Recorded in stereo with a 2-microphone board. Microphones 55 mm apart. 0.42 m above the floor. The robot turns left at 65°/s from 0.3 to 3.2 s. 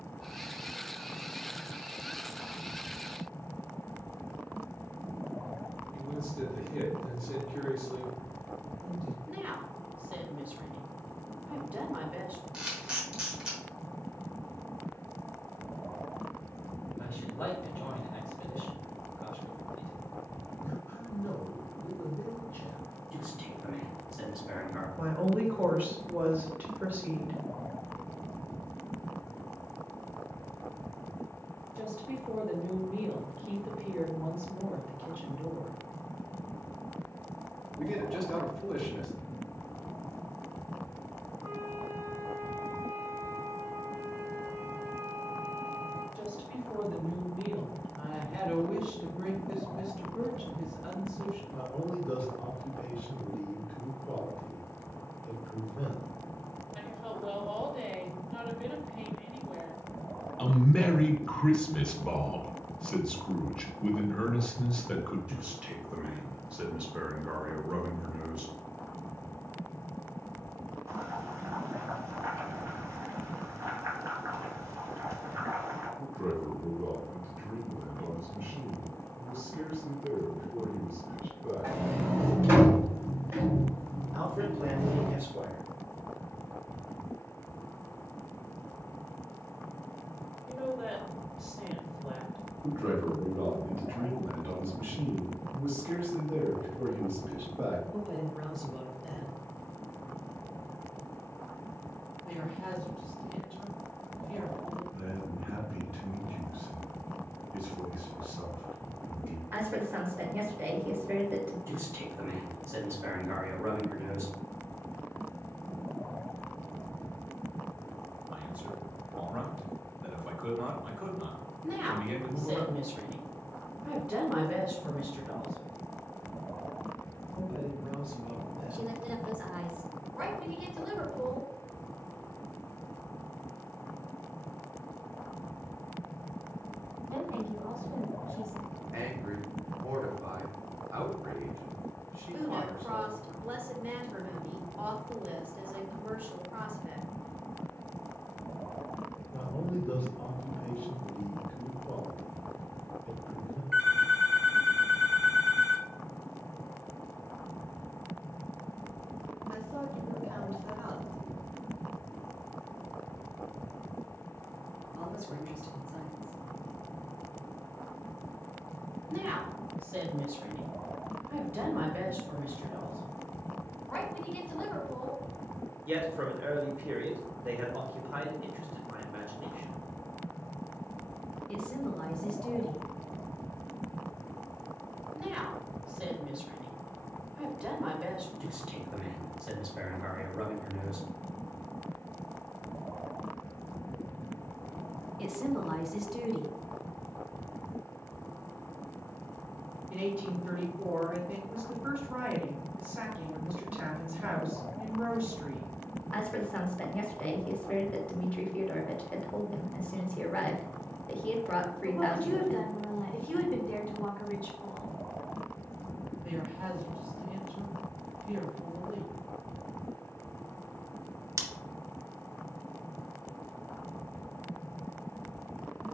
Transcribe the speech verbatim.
He winced at the hit and said curiously, "Now," said Miss Rennie, "I've done my best." "I should like to join an expedition," Koshko repeated. "No, with a little chap." "Deuce take the man," said Miss Berengar. My only course was to proceed. Just before the noon meal, Keith appeared once more at the kitchen door. "We did it just out of foolishness." Just before the noon meal, I had a wish to bring this Mister Birch and his unsocial... Not only does occupation lead to equality, it prevents... I have felt well all day, not a bit of pain anywhere. "A Merry Christmas, Bob," said Scrooge, with an earnestness that could just take the man, said Miss Berengaria, rubbing her nose. The driver rode off into dreamland on his machine and was scarcely there before he was pitched back. Alfred Langley, Esquire. You know that sand flat? The driver rode off into dreamland on his machine and was scarcely there before he was pitched back. Hope I didn't rouse you out of bed. They are hazardous to enter. Fearful. "I am happy to meet you, sir." His voice was soft and deep. "As for the sum spent yesterday, he is very good to..." "Deuce take the man," said Miss Berengaria, rubbing her nose. I answered, "All right. Then if I could not, I could not." "Now," and began to move said around. Miss Rennie, "I've done my best for Mister Dalzell." Hope I didn't rouse you out of bed. She lifted up those eyes. "Right when you get to Liverpool." "No, thank you. I'll swim," she said. Angry, mortified, outraged. She Una crossed Blessed Matrimony off the list as a commercial prospect. Not only does occupation lead to equality, it prevents... "I thought you were Count Ferralti." All of us were interested in science. "Now," said Miss Rennie, "I've done my best for Mister Dalzell." "Right when you get to Liverpool." Yet from an early period, they had occupied and interested my imagination. "It symbolizes duty." "Now," said Miss Rennie, "I've done my best..." "Deuce take the man," said Miss Berengaria, rubbing her nose. "It symbolizes duty." In eighteen thirty-four, I think, was the first rioting, the sacking of Mister Tappan's house in Rose Street. "As for the sum spent yesterday, he is very good. Dmitri Fyodorovich had told him, as soon as he arrived, that he had brought three thousand... What would you have done, Marilla, if you had been dared to walk a ridgepole?" "They are hazardous to enter, fearful to leave."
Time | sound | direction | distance
5.9 | a man speaking | 5° left (ahead or behind) | 1.3 m
9.3 | a woman speaking | 30° right (ahead or behind) | 0.9 m
12.5 | a camera shutter | 15° right (ahead or behind) | 1.2 m
17.0 | a man speaking | 25° left (ahead or behind) | 1.5 m
20.6 | a man speaking | 35° left (ahead or behind) | 1.1 m
23.1 | a man speaking | 15° right (ahead or behind) | 2.5 m
25.0 | a woman speaking | 35° right (ahead or behind) | 1.3 m
31.8 | a woman speaking | 35° right (ahead or behind) | 1.4 m
37.8 | a man speaking | centre (ahead or behind) | 1.3 m
41.4 | a flute | 60° right (ahead or behind) | 0.8 m
46.1 | a woman speaking | 25° right (ahead or behind) | 1.3 m
48.0 | a woman speaking | 15° right (ahead or behind) | 0.9 m
51.5 | a man speaking | 25° left (ahead or behind) | 1.2 m
56.7 | a woman speaking | 5° right (ahead or behind) | 1.5 m
60.4 | a man speaking | 15° left (ahead or behind) | 0.7 m
65.3 | a man speaking | 20° right (ahead or behind) | 0.7 m
70.9 | boiling | 60° right (ahead or behind) | 2.5 m
76.0 | a man speaking | 45° right (ahead or behind) | 1.8 m
81.6 | a sliding door | 45° right (ahead or behind) | 2 m
84.1 | a man speaking | 40° right (ahead or behind) | 2.0 m
90.5 | a woman speaking | 5° right (ahead or behind) | 1.4 m
92.6 | a man speaking | 40° right (ahead or behind) | 2 m
97.9 | a man speaking | 5° left (ahead or behind) | 0.8 m
102.2 | a man speaking | 20° left (ahead or behind) | 1.5 m
105.0 | a man speaking | 30° right (ahead or behind) | 2.5 m
109.5 | a woman speaking | 40° right (ahead or behind) | 1.5 m
111.7 | a man speaking | 45° right (ahead or behind) | 2.5 m
118.3 | a man speaking | 25° right (ahead or behind) | 1.1 m
121.6 | a woman speaking | 20° right (ahead or behind) | 1.9 m
127.3 | a man speaking | 25° right (ahead or behind) | 2 m
128.7 | a woman speaking | 25° right (ahead or behind) | 0.8 m
130.2 | a woman speaking | 15° right (ahead or behind) | 2 m
137.1 | a woman speaking | 60° right (ahead or behind) | 1.9 m
138.9 | a man speaking | 60° right (ahead or behind) | 2 m
142.3 | a woman speaking | 35° right (ahead or behind) | 0.9 m
149.3 | a man speaking | 30° left (ahead or behind) | 1.0 m
153.7 | a phone ringing | 15° right (ahead or behind) | 1.7 m
159.5 | a woman speaking | 45° right (ahead or behind) | 1.7 m
164.9 | a woman speaking | 35° right (ahead or behind) | 2 m
169.1 | a woman speaking | 40° right (ahead or behind) | 1.7 m
173.9 | a woman speaking | 25° left (ahead or behind) | 1.3 m
175.9 | a man speaking | 35° right (ahead or behind) | 1.0 m
181.5 | a woman speaking | 20° left (ahead or behind) | 1.0 m
185.2 | a woman speaking | 15° right (ahead or behind) | 1.3 m
188.4 | a man speaking | 10° right (ahead or behind) | 1.4 m
195.2 | a woman speaking | 5° right (ahead or behind) | 0.8 m
199.9 | a woman speaking | 25° right (ahead or behind) | 1.0 m
206.1 | a woman speaking | 25° left (ahead or behind) | 0.9 m
211.8 | a woman speaking | 30° left (ahead or behind) | 1.0 m
216.2 | a man speaking | 30° right (ahead or behind) | 1.6 m
221.4 | scissors | 80° right | 0.7 m